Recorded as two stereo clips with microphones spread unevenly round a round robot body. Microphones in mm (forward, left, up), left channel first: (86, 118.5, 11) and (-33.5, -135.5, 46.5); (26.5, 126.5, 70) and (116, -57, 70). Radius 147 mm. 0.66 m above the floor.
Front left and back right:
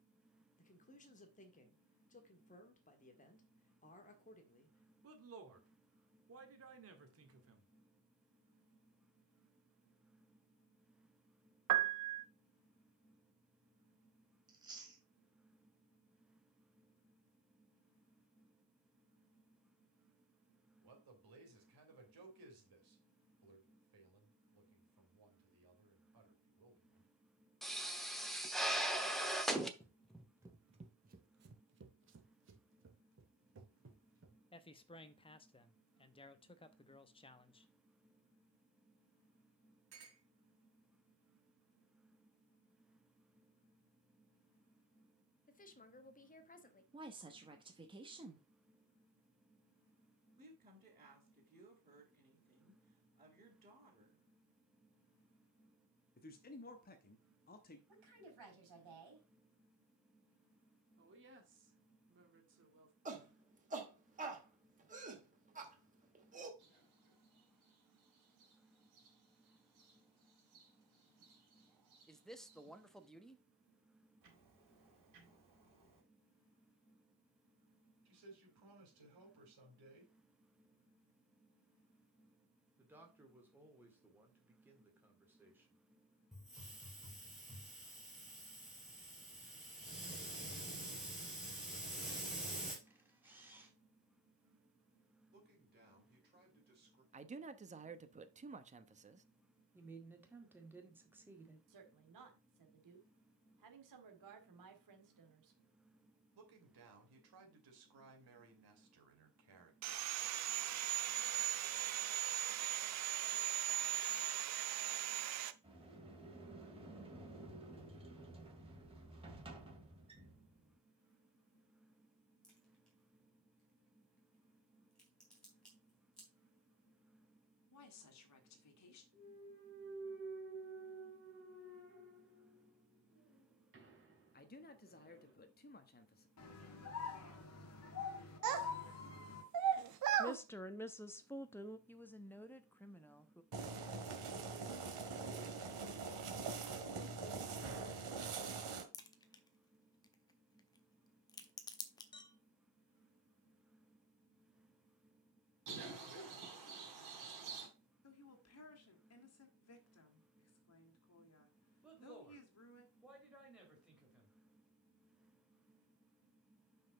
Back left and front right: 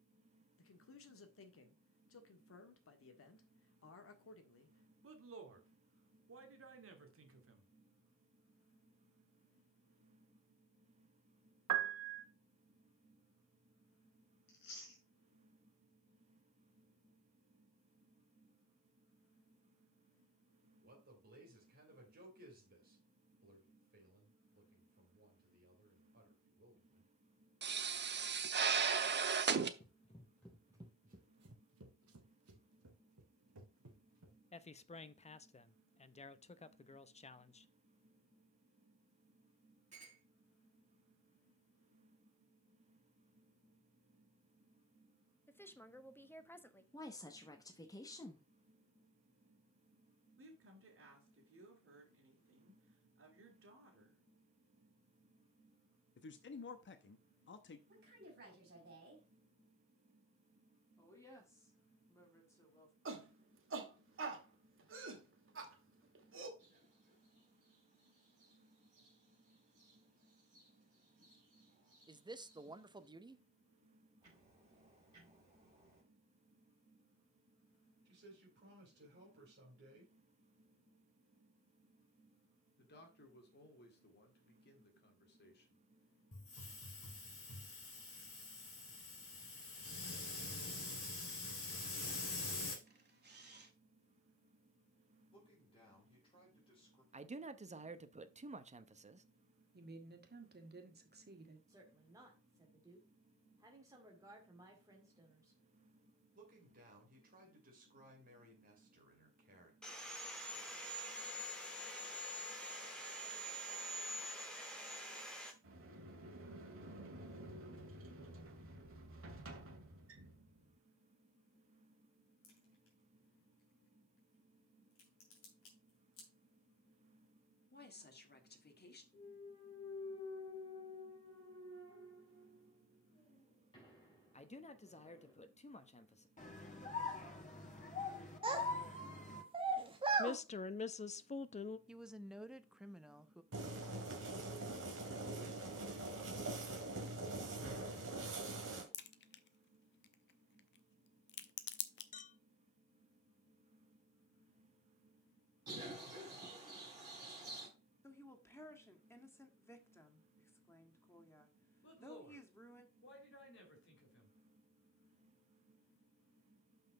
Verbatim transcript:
The conclusions of thinking, till confirmed by the event, are accordingly, "But Lord, why did I never think of him?" What the blazes kind of a joke is this? Blurted Phelan, looking from one to the other in utter bewilderment. Effie sprang past them, and Darrow took up the girl's challenge. The fishmonger will be here presently. Why such rectification? We've come to ask if you have heard anything of your daughter. If there's any more pecking, I'll take... What kind of writers are they? Oh, yes. Remember, it's a love... Is this the wonderful beauty? She says you promised to help her someday. The doctor was always the one to begin the conversation. Looking down, he tried to describe... I do not desire to put too much emphasis. He made an attempt and didn't succeed. Certainly not, said the Duke, having some regard for my friend Stoners. Looking down, he tried to describe Mary Nestor in her character. Why such rectification? I do not desire to put too much emphasis. Mister and Missus Fulton. He was a noted criminal who... Though he will perish an innocent victim, exclaimed Kolya. But though Lord, he is ruined... Why did I never think of him?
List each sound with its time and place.
0.6 s a man speaking: 125° left, 1.5 m
5.0 s a man speaking: 70° right, 1.9 m
11.7 s a piano: 85° right, 0.6 m
14.5 s chewing: 165° left, 1.9 m
20.8 s a man speaking: 115° right, 3.5 m
27.6 s a pop: 25° right, 0.9 m
29.8 s running footsteps: 150° left, 0.8 m; by 34.4 s 70° right, 2 m
34.5 s a man speaking: 100° left, 0.7 m
39.9 s a clink: 130° right, 4 m
45.5 s a woman speaking: 40° left, 1.2 m
46.9 s a woman speaking: 175° left, 0.9 m
50.4 s a woman speaking: 45° right, 3.5 m
56.2 s a man speaking: 110° left, 0.8 m
57.9 s a woman speaking: 115° right, 4 m
61.0 s a woman speaking: 165° right, 2.0 m
63.0 s a shout: 50° right, 2.5 m
66.6 s a bird: 125° right, 4 m
72.1 s a man speaking: 10° right, 0.8 m
74.2 s ticking: 135° right, 4 m
78.0 s a man speaking: 115° right, 3.5 m
82.8 s a man speaking: 160° left, 1.8 m
86.3 s a hiss: 155° left, 3 m
92.8 s a camera shutter: 30° right, 1.9 m
95.3 s a man speaking: 175° right, 3.5 m
97.1 s a man speaking: 60° right, 0.9 m
99.7 s a woman speaking: 30° right, 2.0 m
101.7 s a woman speaking: 140° right, 2.0 m
106.3 s a man speaking: 120° right, 2.5 m
109.8 s sawing: 155° right, 0.6 m
115.6 s a sliding door: 45° right, 1.8 m
122.4 s a crack: 150° left, 3 m
127.7 s a woman speaking: 80° left, 1.8 m
129.1 s a clunk: 170° right, 2.5 m
134.3 s a man speaking: 75° left, 1.0 m
136.4 s a scream: 65° left, 1.6 m
138.4 s a child speaking: 125° right, 0.8 m
140.2 s a woman speaking: 125° left, 0.5 m
141.9 s a woman speaking: 15° left, 0.7 m
143.5 s boiling: 110° right, 1.7 m
148.9 s a crack: 135° left, 0.7 m
152.1 s a clink: 115° left, 0.5 m
155.7 s a bird: 140° right, 4 m
158.0 s a woman speaking: 40° left, 1.9 m
161.8 s a man speaking: 155° left, 2.5 m